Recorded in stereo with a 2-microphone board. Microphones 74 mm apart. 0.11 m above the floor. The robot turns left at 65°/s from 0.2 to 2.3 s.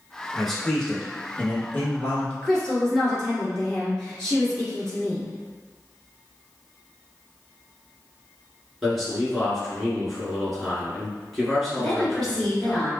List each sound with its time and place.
0.3 s a man speaking: centre (ahead or behind), 1.2 m; by 2.3 s 20° left (ahead or behind), 1.2 m
2.4 s a woman speaking: 10° left (ahead or behind), 1.6 m
8.8 s a man speaking: centre (ahead or behind), 1.3 m
11.8 s a woman speaking: 10° left (ahead or behind), 1.8 m